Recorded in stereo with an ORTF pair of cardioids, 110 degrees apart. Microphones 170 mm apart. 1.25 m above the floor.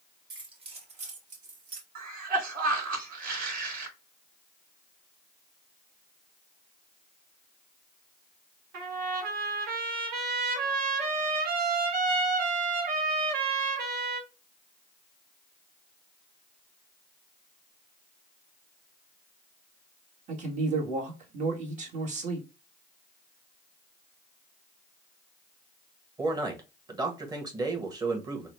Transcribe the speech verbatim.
I can neither walk, nor eat, nor sleep. Poor Knight. The doctor thinks day will show improvement.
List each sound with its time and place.
0.3 s keys jangling: 25° right, 1.3 m; by 1.8 s 60° right, 1.7 m
1.9 s a cough: 55° right, 2.0 m
8.7 s a trumpet: 65° right, 1.1 m
20.3 s a man speaking: 45° right, 1.5 m
26.2 s a man speaking: 25° right, 1.2 m